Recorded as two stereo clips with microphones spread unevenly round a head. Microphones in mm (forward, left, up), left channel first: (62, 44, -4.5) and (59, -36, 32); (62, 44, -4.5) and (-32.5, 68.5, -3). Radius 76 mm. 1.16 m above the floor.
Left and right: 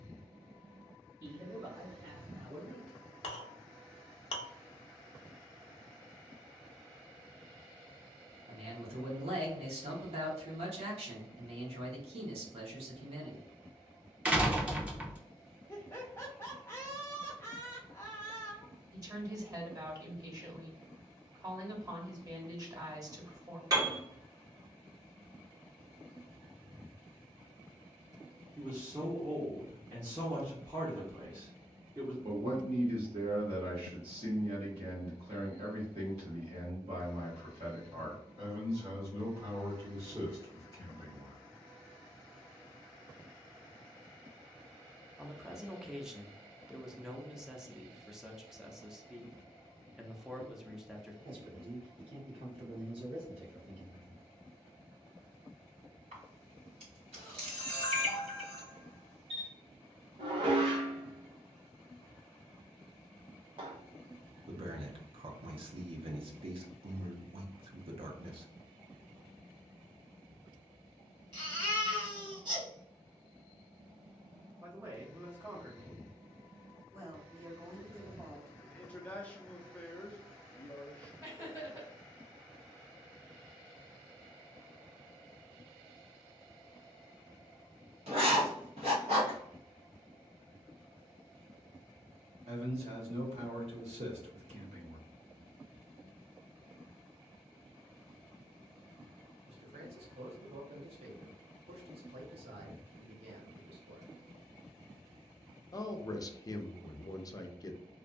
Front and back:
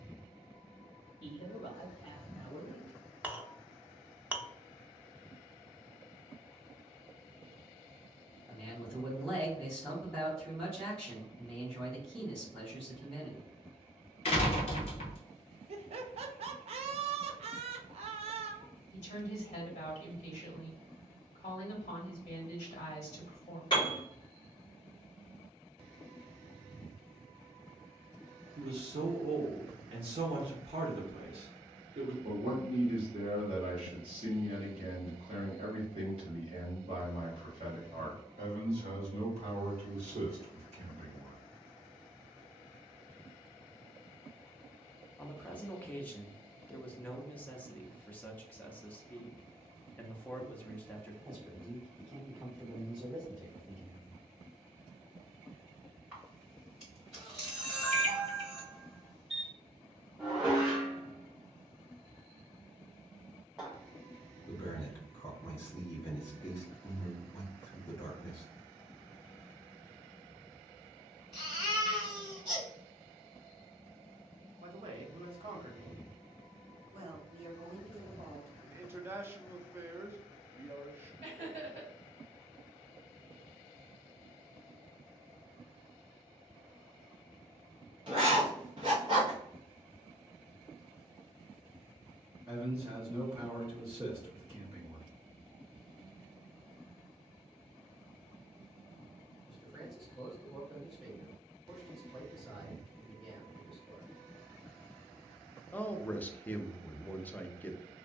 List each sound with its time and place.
1.2 s a man speaking: 25° right, 1.2 m; by 2.9 s 100° right, 0.9 m
3.2 s a clink: 90° left, 0.6 m
8.5 s a man speaking: 95° right, 0.9 m
14.2 s a door slam: 30° right, 0.7 m
15.7 s laughter: 150° left, 0.6 m
18.9 s a woman speaking: 45° right, 1.4 m
23.7 s a piano: 75° right, 1.2 m
28.6 s a man speaking: straight behind, 0.8 m
32.2 s a man speaking: 140° right, 1.1 m
38.4 s a man speaking: 155° right, 1.3 m
45.2 s a man speaking: 40° left, 0.5 m
51.2 s a man speaking: 115° right, 1.0 m
56.1 s a camera shutter: 105° right, 1.8 m
60.2 s dishes clattering: 110° right, 0.6 m
64.5 s a man speaking: 80° right, 0.7 m
71.3 s a baby crying: 100° right, 1.6 m
74.6 s a man speaking: straight behind, 0.7 m
76.9 s a woman speaking: 165° right, 0.9 m
78.6 s a man speaking: 110° left, 0.5 m
81.2 s laughter: 165° right, 1.1 m
88.1 s writing: 135° right, 0.8 m
92.5 s a man speaking: 120° right, 0.7 m
99.5 s a man speaking: 105° right, 0.7 m
105.7 s a man speaking: 60° left, 0.5 m